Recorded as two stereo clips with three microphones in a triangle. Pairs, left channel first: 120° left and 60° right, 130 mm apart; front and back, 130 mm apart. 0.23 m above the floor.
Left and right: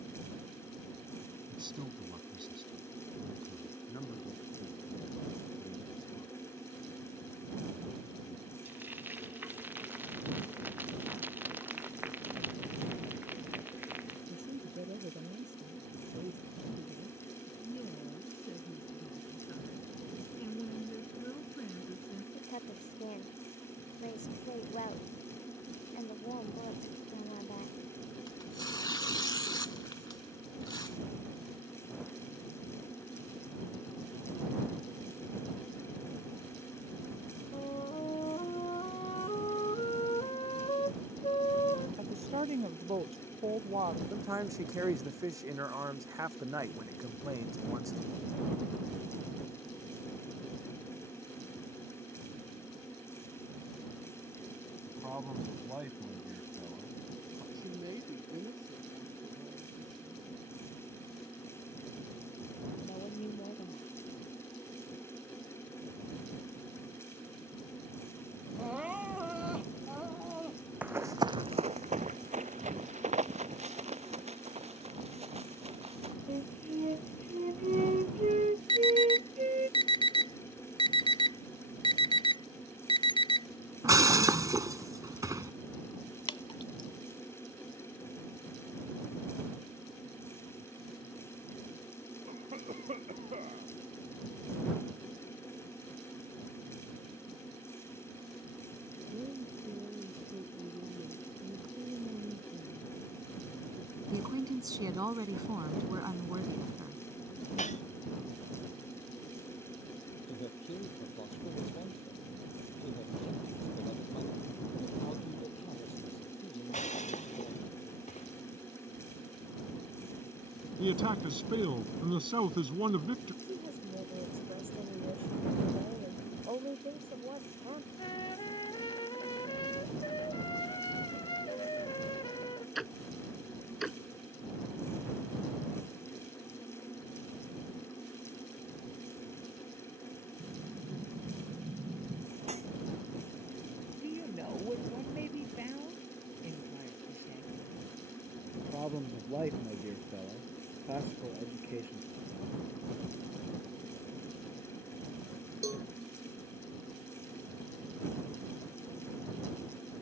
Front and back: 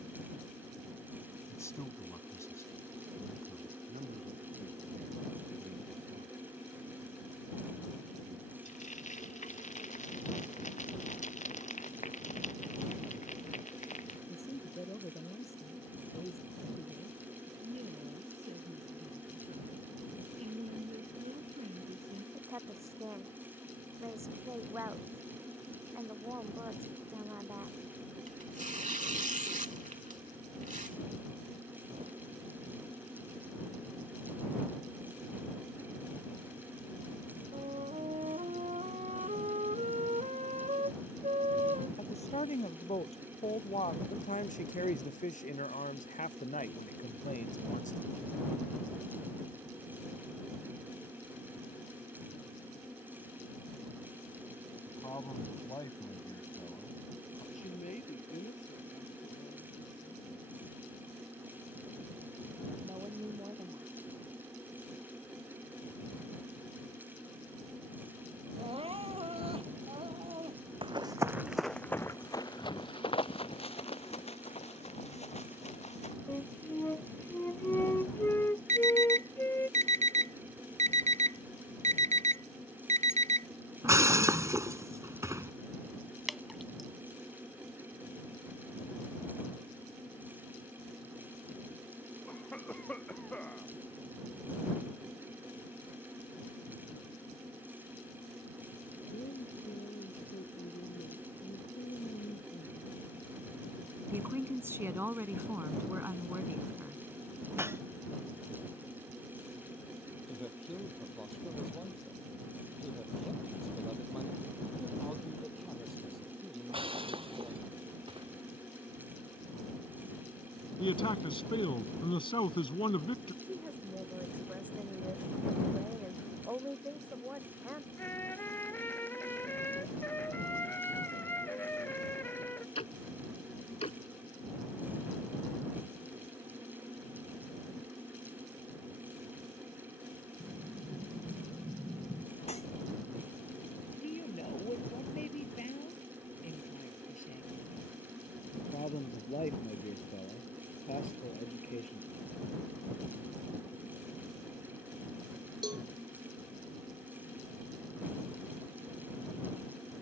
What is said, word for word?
It's still the luck resistant. Number of get over the monster. Always happy with it. Yes, said Mister Anyone your girlfriend, you think? The peppered skin, nice plate well, and the warm blood down my back. At the starting of the boat, cold water. Sometimes she carries the fish in her arms half the night when it complains and wants to eat. Problems of life, my dear fellow. She may be innocent after all. No one knew more than that. The acquaintance she had already formed were unworthy of her. To have killed Pavloshka was one thing. To have kept his beloved money would have argued a callousness of feeling which he had none. The attack has failed, and the South has won a victory. He has never expressed any wish for rebellion, only thinks of what can't happen. Problems of life, my dear fellow. Classical education.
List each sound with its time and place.
1.5 s a man speaking: 55° right
3.9 s a man speaking: 175° left
8.7 s frying: 15° left
14.3 s a man speaking: 65° right
17.6 s a woman speaking: 170° right
22.3 s a woman speaking: 110° left
28.3 s tearing paper: 175° left
31.9 s a thud: 150° right
37.5 s a flute: 155° left
42.0 s a woman speaking: 30° right
44.1 s a man speaking: 5° left
54.9 s a man speaking: straight ahead
57.5 s a woman speaking: straight ahead
62.8 s a woman speaking: 125° left
68.6 s crying: 140° right
70.8 s running footsteps: 140° right; by 76.1 s 25° right
76.3 s a flute: 70° right
78.7 s an alarm: 165° left
83.8 s breaking glass: 120° right
86.3 s dripping: 90° left
92.3 s a cough: 80° right
99.1 s a woman speaking: 5° left
104.1 s a woman speaking: 115° right
107.5 s a whoosh: 110° left
110.3 s a man speaking: 90° left
116.7 s breaking glass: 135° left
120.8 s a man speaking: 30° right
123.4 s a woman speaking: 105° right
128.0 s a trumpet: 75° left
132.8 s ticking: 30° left
140.4 s an explosion: 95° right
142.4 s a whoosh: 30° right
144.0 s a woman speaking: 10° left
148.6 s a man speaking: 10° left
155.6 s a cowbell: 125° right